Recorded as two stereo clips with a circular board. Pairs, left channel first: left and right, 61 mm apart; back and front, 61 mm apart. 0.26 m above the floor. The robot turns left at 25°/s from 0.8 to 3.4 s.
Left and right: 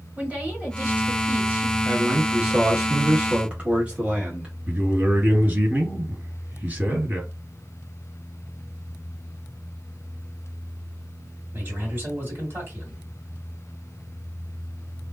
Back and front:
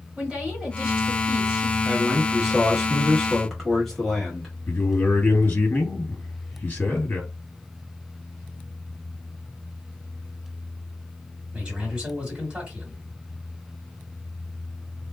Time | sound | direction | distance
0.2 | a woman speaking | 60° right | 1.5 m
1.9 | a man speaking | 50° right | 1.0 m
4.7 | a man speaking | 135° right | 2.0 m
11.5 | a man speaking | 65° right | 2 m